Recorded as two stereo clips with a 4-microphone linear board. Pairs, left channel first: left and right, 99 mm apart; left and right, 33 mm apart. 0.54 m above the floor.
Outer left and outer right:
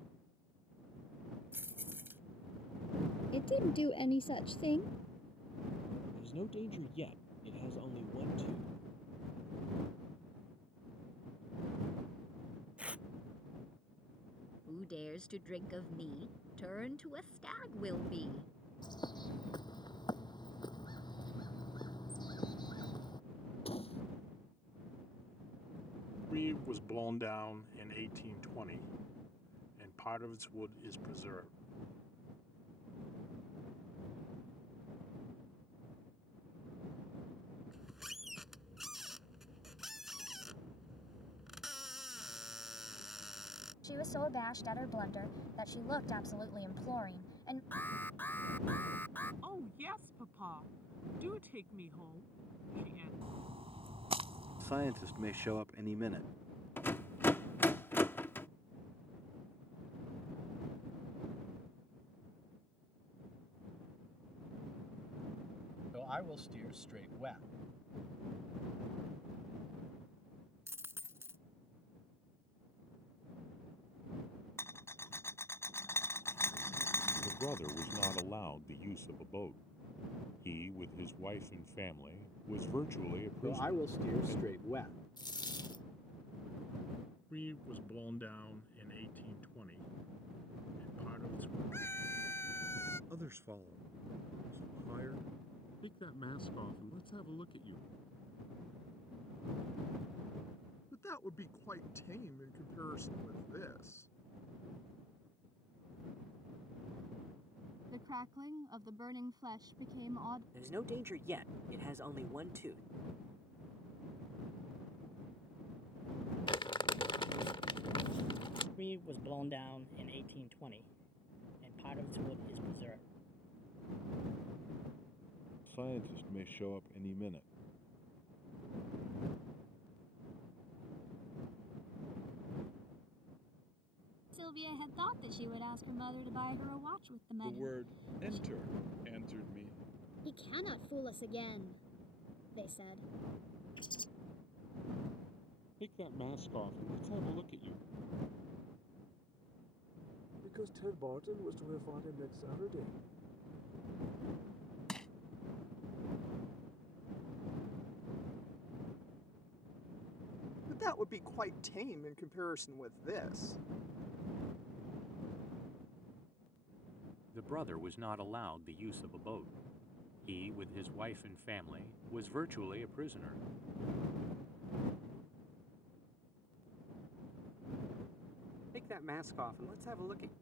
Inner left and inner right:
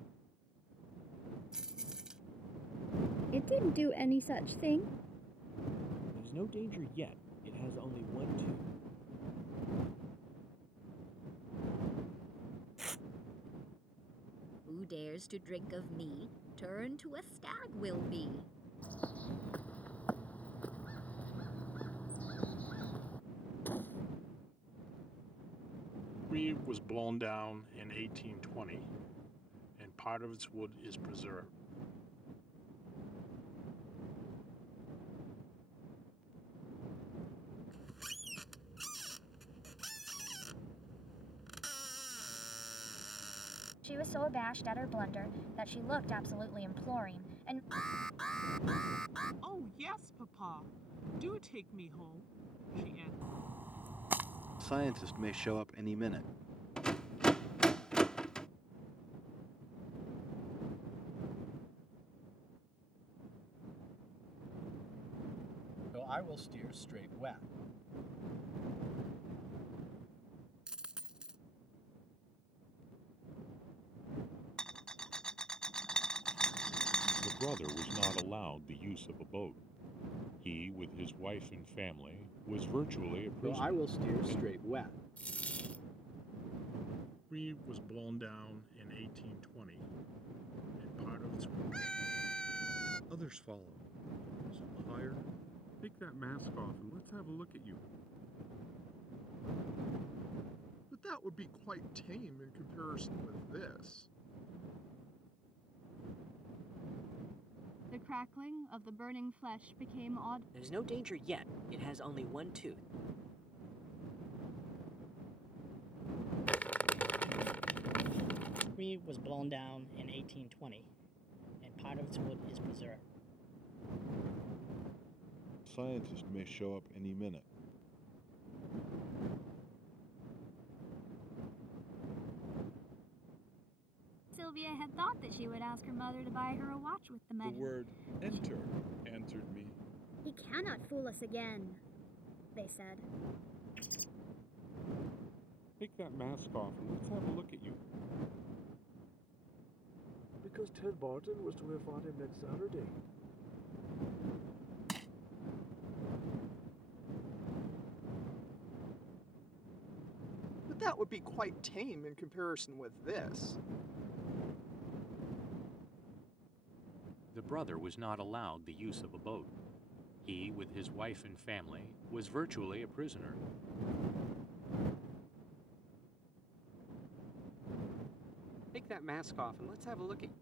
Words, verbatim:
It didn't do any such thing. There's no danger yet. It has only one tooth. Who dares to drink of me, turn to a stag will be. Tree was blown down in eighteen twenty, and part of its wood is preserved. She was so abashed at her blunder that she looked absolutely imploring, and... Oh, yes, Papa. Do take me home, she answered. Scientist may show up any minute. So I will steer straight west. The brother was not allowed the use of a boat. He, with his wife and family, was virtually a prisoner. So I will steer straight west. Reeve was blown down in eighteen twenty, and part of its... Others followed. Some higher. Take that mask off and let's have a look at you. But that would be quite tame in comparison with this. The crackling of the burning flesh became audible. There's no danger yet. It has only one tooth. Reeve was blown down in eighteen twenty, and part of its wood is preserved. Scientist may show up any minute. Sylvia had thought that she would ask her mother to buy her a watch with the money. The word enter answered me. He cannot fool us again, they said. Take that mask off and let's have a look at you. Because Ted Barton was to have fought him next Saturday. But that would be quite tame in comparison with this. The brother was not allowed the use of a boat. He, with his wife and family, was virtually a prisoner. Take that mask off and let's have a look at you.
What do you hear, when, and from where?
1.5 s keys jangling: 25° right (ahead or behind)
3.3 s a woman speaking: 60° left (ahead or behind)
6.2 s a man speaking: 75° left (ahead or behind)
12.8 s tearing paper: 15° right (ahead or behind)
14.7 s a woman speaking: 5° left (ahead or behind)
18.8 s a bird: 45° left (ahead or behind)
23.6 s a door slam: 80° left
26.3 s a man speaking: 25° left (ahead or behind)
37.7 s a squeak: 5° right (ahead or behind)
43.8 s a woman speaking: 40° left (ahead or behind)
47.7 s an alarm: 20° left (ahead or behind)
49.4 s a woman speaking: 20° right (ahead or behind)
53.2 s a splash: 80° right
54.6 s a man speaking: 25° right (ahead or behind)
56.8 s a rattle: 20° left (ahead or behind)
65.9 s a man speaking: 5° right (ahead or behind)
70.7 s a dropped coin: 25° right (ahead or behind)
74.6 s a rattle: 25° left (ahead or behind)
77.2 s a man speaking: 25° left (ahead or behind)
83.4 s a man speaking: 30° left (ahead or behind)
85.2 s a dropped coin: 45° left (ahead or behind)
87.3 s a man speaking: 15° left (ahead or behind)
91.7 s a scream: 25° left (ahead or behind)
93.1 s a man speaking: 25° right (ahead or behind)
95.8 s a man speaking: 60° left (ahead or behind)
100.9 s a woman speaking: 25° left (ahead or behind)
107.9 s a woman speaking: 45° right (ahead or behind)
110.5 s a man speaking: 25° right (ahead or behind)
116.5 s crumpling: 55° left (ahead or behind)
118.8 s a man speaking: 20° left (ahead or behind)
125.7 s a man speaking: 20° left (ahead or behind)
134.3 s a woman speaking: 60° right (ahead or behind)
137.4 s a man speaking: 10° right (ahead or behind)
140.2 s a woman speaking: 60° left (ahead or behind)
143.8 s a bird: 55° left (ahead or behind)
145.8 s a man speaking: 85° left
150.4 s a man speaking: 50° right (ahead or behind)
154.9 s crushing: 10° left (ahead or behind)
160.7 s a woman speaking: 30° left (ahead or behind)
167.3 s a man speaking: 20° right (ahead or behind)
178.7 s a man speaking: 25° right (ahead or behind)